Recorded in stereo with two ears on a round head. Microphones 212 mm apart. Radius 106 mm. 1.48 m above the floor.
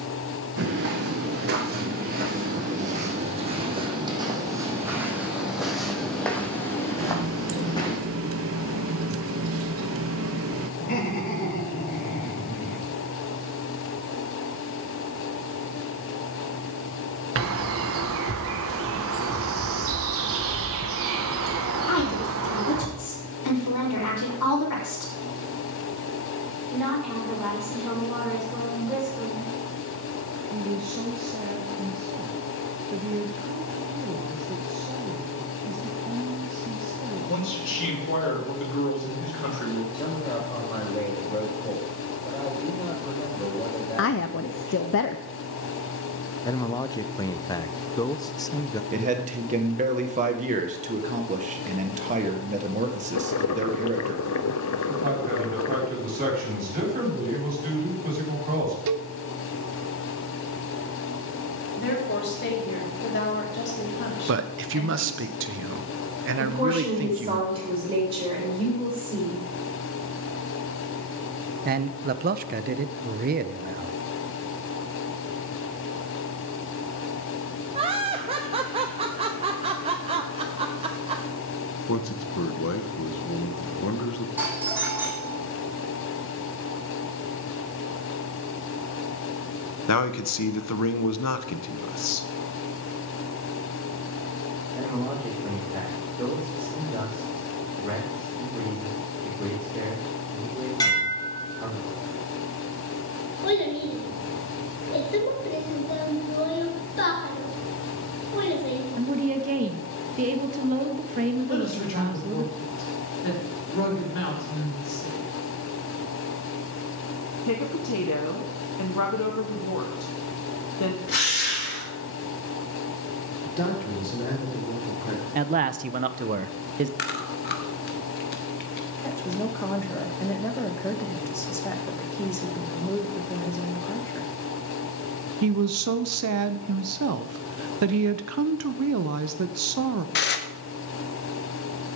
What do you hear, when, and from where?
0.6 s footsteps: 50° right (ahead or behind), 3.5 m; by 8.0 s 20° left (ahead or behind), 3 m
7.0 s a running tap: 65° right (ahead or behind), 1.0 m
10.8 s laughter: 40° left (ahead or behind), 5 m
17.4 s a bird: 60° right (ahead or behind), 1.6 m
21.9 s a woman speaking: 90° left, 3.5 m
26.7 s a woman speaking: centre (ahead or behind), 5 m
30.5 s a woman speaking: 40° right (ahead or behind), 1.8 m
37.3 s a man speaking: 55° left (ahead or behind), 3.5 m
39.9 s a man speaking: 20° left (ahead or behind), 6.5 m
44.0 s a woman speaking: 55° left (ahead or behind), 0.6 m
46.5 s a man speaking: 15° left (ahead or behind), 0.6 m
48.9 s a man speaking: 30° right (ahead or behind), 1.4 m
53.1 s boiling: 70° left (ahead or behind), 0.7 m
54.9 s a man speaking: 40° right (ahead or behind), 5 m
58.9 s a cowbell: 80° right, 0.8 m
61.8 s a woman speaking: 50° left (ahead or behind), 5.5 m
64.3 s a man speaking: 55° right (ahead or behind), 1.2 m
66.4 s a woman speaking: 25° right (ahead or behind), 7.5 m
71.7 s a man speaking: 40° right (ahead or behind), 0.7 m
77.8 s laughter: 25° right (ahead or behind), 0.8 m
81.9 s a man speaking: 60° left (ahead or behind), 1.3 m
84.4 s a doorbell: 10° right (ahead or behind), 4.5 m
89.9 s a man speaking: 80° left, 1.0 m
94.7 s a man speaking: 20° right (ahead or behind), 5.5 m
100.8 s dishes clattering: 15° left (ahead or behind), 3.5 m
103.4 s a child speaking: 45° left (ahead or behind), 4 m
108.9 s a woman speaking: 30° right (ahead or behind), 1.6 m
111.5 s a man speaking: 60° left (ahead or behind), 4.5 m
117.5 s a woman speaking: 70° left (ahead or behind), 1.2 m
121.1 s a drill: 45° left (ahead or behind), 5.5 m
123.4 s a man speaking: 40° left (ahead or behind), 4 m
125.3 s a man speaking: 35° right (ahead or behind), 0.7 m
127.0 s chewing: 40° left (ahead or behind), 1.5 m
129.0 s a woman speaking: 10° left (ahead or behind), 1.8 m
135.4 s a woman speaking: 65° right (ahead or behind), 0.6 m
140.2 s dishes clattering: 45° left (ahead or behind), 1.0 m